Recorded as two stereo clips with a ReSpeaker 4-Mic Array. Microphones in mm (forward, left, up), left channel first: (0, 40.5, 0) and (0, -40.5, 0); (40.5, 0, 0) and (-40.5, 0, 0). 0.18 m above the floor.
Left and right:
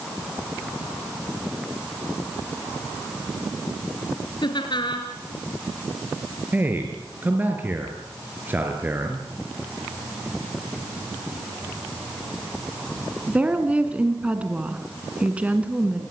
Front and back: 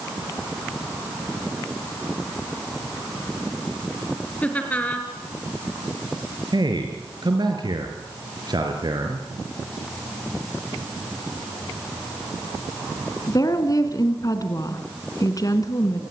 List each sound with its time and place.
4.4 s laughter: 70° left, 3.5 m
6.5 s a man speaking: 155° right, 4 m
13.3 s a woman speaking: 20° right, 2.5 m